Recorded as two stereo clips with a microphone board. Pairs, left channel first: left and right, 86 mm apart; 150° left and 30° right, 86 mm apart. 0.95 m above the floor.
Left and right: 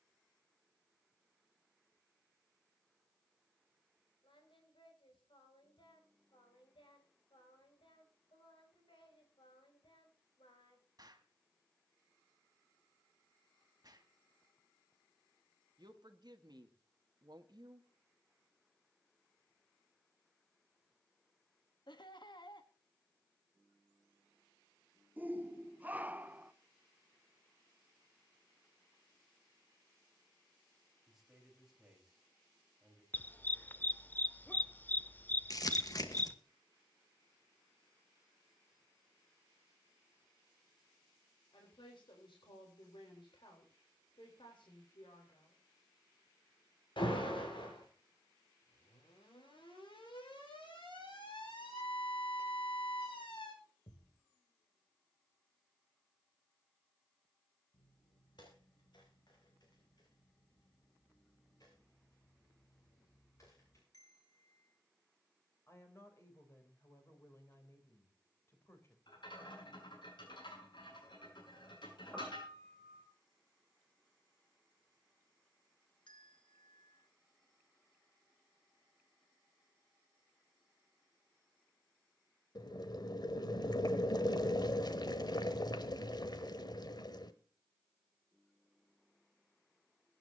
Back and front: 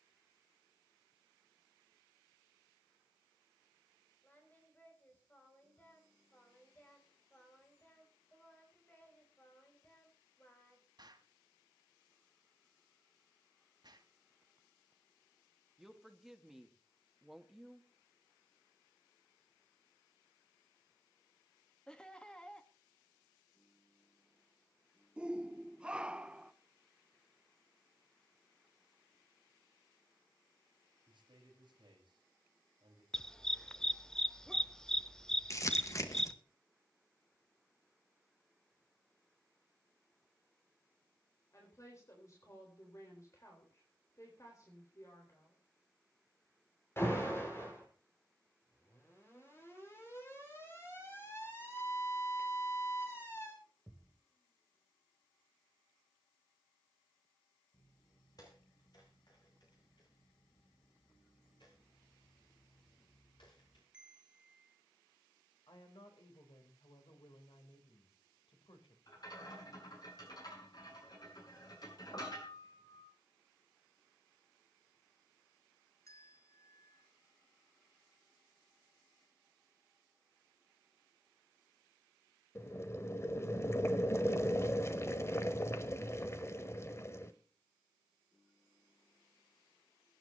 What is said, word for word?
London Bridge is falling down, falling down, falling down. The World Trade Center is falling down. Why? You'll forgive me, won't you? Ooh, ha! He stated his case. And at a place that was called the Ram's Pouch, they fastened the Argyle. I am not able then, however willing I may be, to purchase it.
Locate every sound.
4.2 s singing: 80° left, 3.5 m
11.0 s an explosion: 55° right, 1.7 m
15.8 s a woman speaking: 115° right, 1.5 m
21.9 s laughter: 70° left, 1.4 m
25.2 s a shout: 85° right, 0.9 m
31.1 s a man speaking: 5° right, 5 m
33.1 s a dog barking: 80° left, 0.6 m
35.5 s crumpling: 110° left, 1.3 m
41.5 s a woman speaking: 100° left, 4 m
47.0 s an alarm: 90° left, 5 m
53.9 s a thud: 55° left, 1.4 m
57.7 s footsteps: 110° left, 5 m; by 63.8 s 140° left, 6 m
63.9 s a bell: 45° left, 3.5 m
65.7 s a woman speaking: 145° left, 3.5 m
69.1 s a rattle: 110° left, 5.5 m
72.1 s a piano: 160° left, 7.5 m
76.1 s a bell: 105° left, 2 m
82.5 s boiling: 100° left, 1.1 m